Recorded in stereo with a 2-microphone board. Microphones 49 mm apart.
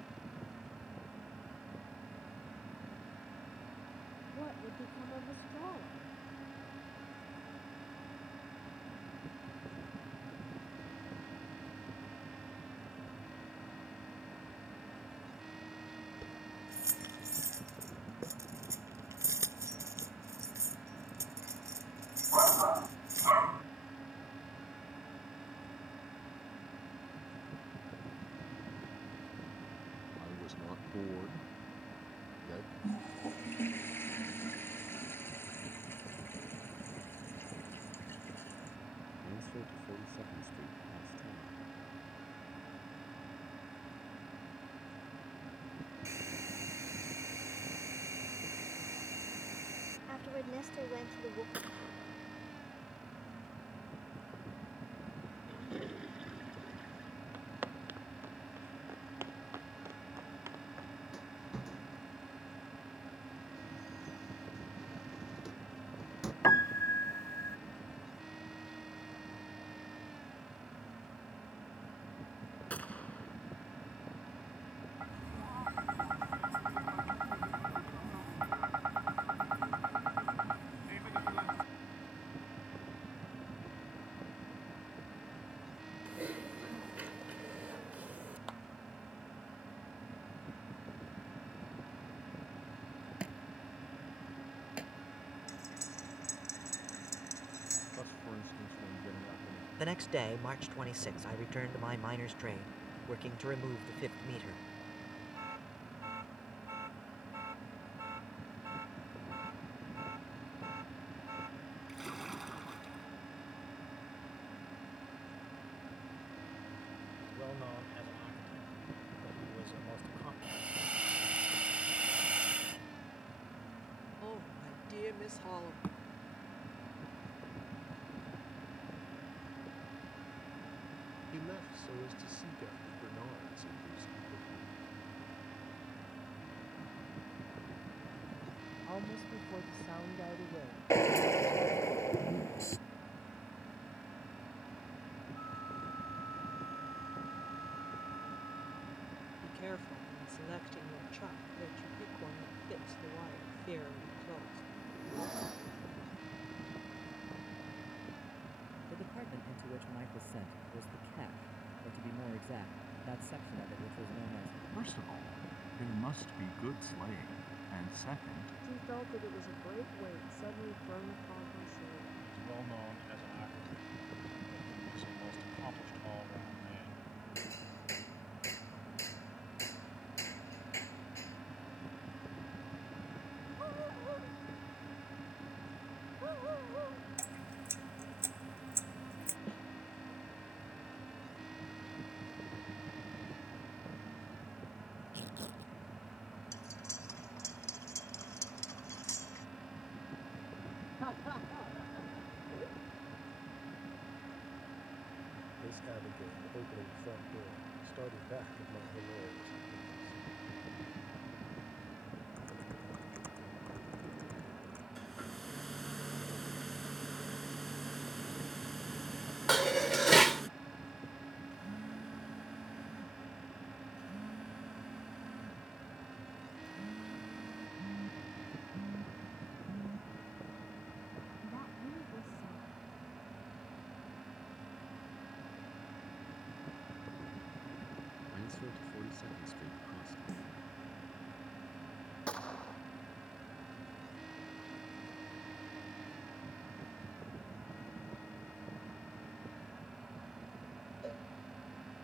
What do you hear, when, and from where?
4.3 s a woman speaking: 45° left (ahead or behind)
16.2 s keys jangling: 80° right
22.3 s a shout: 65° right (ahead or behind)
30.2 s a man speaking: 5° right (ahead or behind)
32.8 s a toilet flushing: 50° left (ahead or behind)
39.2 s a man speaking: 50° right (ahead or behind)
46.0 s a hair dryer: 80° right
50.1 s a woman speaking: 15° right (ahead or behind)
51.5 s a gunshot: 35° right (ahead or behind)
55.5 s a toilet flushing: 15° right (ahead or behind)
57.3 s footsteps: 35° right (ahead or behind); by 60.9 s 75° right (ahead or behind)
61.1 s a rattle: 10° right (ahead or behind)
66.4 s a piano: 80° left
72.7 s a gunshot: 35° left (ahead or behind)
75.0 s tapping: 60° right (ahead or behind)
86.0 s typing on a keyboard: 35° right (ahead or behind)
88.5 s a clap: 5° right (ahead or behind)
93.2 s a thud: 25° right (ahead or behind)
95.5 s cutlery clinking: 80° left
98.0 s a man speaking: 45° left (ahead or behind)
99.8 s a man speaking: 15° right (ahead or behind)
105.3 s an alarm: 75° right (ahead or behind)
111.9 s a splash: 5° right (ahead or behind)
117.2 s a man speaking: 35° right (ahead or behind)
120.4 s a hiss: 25° right (ahead or behind)
124.2 s a woman speaking: 20° left (ahead or behind)
125.8 s a thud: 35° left (ahead or behind)
131.3 s a man speaking: 25° right (ahead or behind)
138.9 s a woman speaking: 20° left (ahead or behind)
140.9 s a drill: 80° left
145.3 s a flute: 80° left
149.4 s a woman speaking: 20° left (ahead or behind)
154.7 s a zipper: 10° right (ahead or behind)
158.9 s a man speaking: 45° right (ahead or behind)
164.7 s a man speaking: 30° left (ahead or behind)
168.6 s a woman speaking: 60° left (ahead or behind)
172.2 s a man speaking: 20° right (ahead or behind)
177.3 s hammering: 75° left (ahead or behind)
183.6 s a dog barking: 80° right
187.2 s dripping: 60° right (ahead or behind)
189.5 s a snare drum: 25° left (ahead or behind)
195.1 s tearing paper: 55° right (ahead or behind)
196.5 s cutlery clinking: 75° left (ahead or behind)
201.0 s laughter: 15° left (ahead or behind)
205.6 s a man speaking: 35° right (ahead or behind)
212.4 s typing on a keyboard: 45° right (ahead or behind)
214.9 s a hair dryer: 5° left (ahead or behind)
219.5 s dishes clattering: 5° left (ahead or behind)
221.5 s a phone buzzing: 15° right (ahead or behind)
227.8 s a phone buzzing: 75° right (ahead or behind)
231.4 s a woman speaking: 70° left (ahead or behind)
238.3 s a man speaking: 15° left (ahead or behind)
240.3 s a snare drum: 70° left (ahead or behind)
242.3 s a gunshot: 25° left (ahead or behind)
251.0 s a cowbell: 5° left (ahead or behind)